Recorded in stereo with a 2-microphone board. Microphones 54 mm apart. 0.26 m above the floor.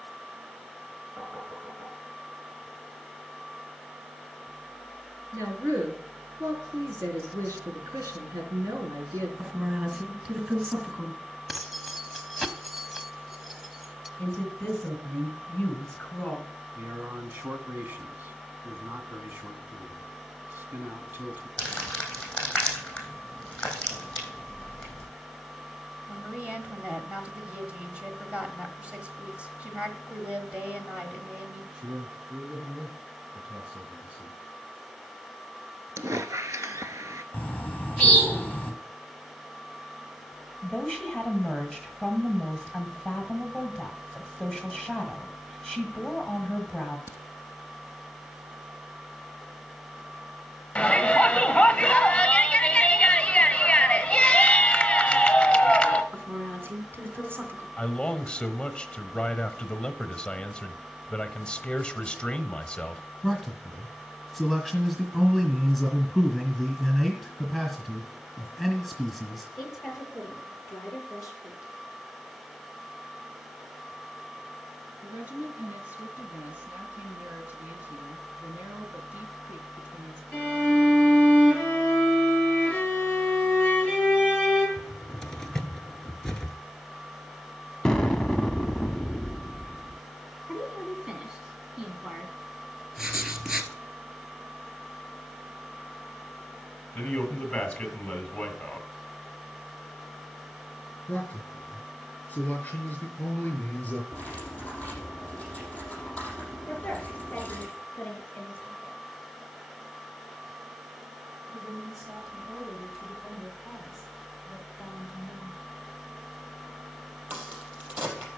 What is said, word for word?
Now Ruth, while pleased at his wish for the cushion, had no idea of morality to the philosophical. Is it this opening use crawl? We are on short rations. There's not very short food. Spin out till When Marie Antoinette mounted the guillotine, she had forgotten that for six weeks she practically lived day and night in Miami. Sure, we live here. The toss over the sea. Though she had emerged from the most unfathomable depths of social shadow, she bore on her brow of morality to the philosophical. I long so much to ride after the leopardess, I answered, that I can scarce restrain myself. Practically, selection is the only means of improving the innate capacity of any species. Eight apple pudding, dried or fresh fruit. The regiment in its swift advance now came nearer to the interior, the narrow but deep creek between its... Have you already finished? He inquired. Then he opened the basket and let his wife out. Practically, selection is the only means of... For thirst, said he, putting it in his pocket. The woman sought an orator to defend their cause, but found none.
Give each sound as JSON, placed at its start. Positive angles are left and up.
{"t": 1.2, "sound": "knocking", "side_deg": 10, "distance_m": 3.5}
{"t": 5.3, "sound": "a woman speaking", "side_deg": -65, "distance_m": 4.0}
{"t": 9.4, "sound": "a woman speaking", "side_deg": -25, "distance_m": 2.5}
{"t": 11.5, "sound": "keys jangling", "side_deg": -5, "distance_m": 0.9}
{"t": 14.2, "sound": "a woman speaking", "side_deg": 15, "distance_m": 2.5}
{"t": 16.8, "sound": "a man speaking", "side_deg": -40, "distance_m": 1.8}
{"t": 21.6, "sound": "crumpling", "side_deg": 15, "distance_m": 3.5}
{"t": 26.1, "sound": "a woman speaking", "side_deg": -25, "distance_m": 1.4}
{"t": 31.7, "sound": "a man speaking", "side_deg": -25, "distance_m": 3.5}
{"t": 36.0, "sound": "a squeak", "side_deg": -85, "distance_m": 0.8}
{"t": 37.3, "sound": "a bird", "side_deg": 20, "distance_m": 2.0}
{"t": 40.6, "sound": "a woman speaking", "side_deg": -10, "distance_m": 1.4}
{"t": 47.1, "sound": "a crack", "side_deg": -65, "distance_m": 1.0}
{"t": 50.8, "sound": "a shout", "side_deg": 20, "distance_m": 1.0}
{"t": 56.1, "sound": "a woman speaking", "side_deg": -45, "distance_m": 2.5}
{"t": 57.8, "sound": "a man speaking", "side_deg": 15, "distance_m": 0.9}
{"t": 63.2, "sound": "a man speaking", "side_deg": 0, "distance_m": 1.4}
{"t": 69.6, "sound": "a woman speaking", "side_deg": -5, "distance_m": 6.0}
{"t": 75.0, "sound": "a woman speaking", "side_deg": -35, "distance_m": 2.0}
{"t": 80.3, "sound": "a violin", "side_deg": 15, "distance_m": 6.0}
{"t": 84.8, "sound": "a cupboard door", "side_deg": 10, "distance_m": 1.1}
{"t": 87.8, "sound": "an explosion", "side_deg": 10, "distance_m": 0.7}
{"t": 90.5, "sound": "a woman speaking", "side_deg": -15, "distance_m": 1.6}
{"t": 93.0, "sound": "writing", "side_deg": -10, "distance_m": 1.4}
{"t": 97.0, "sound": "a man speaking", "side_deg": 15, "distance_m": 2.5}
{"t": 101.1, "sound": "a man speaking", "side_deg": 25, "distance_m": 4.5}
{"t": 104.1, "sound": "cutlery clinking", "side_deg": 25, "distance_m": 7.5}
{"t": 106.7, "sound": "a woman speaking", "side_deg": 25, "distance_m": 5.5}
{"t": 111.5, "sound": "a woman speaking", "side_deg": 0, "distance_m": 1.9}
{"t": 117.3, "sound": "a crack", "side_deg": -35, "distance_m": 4.0}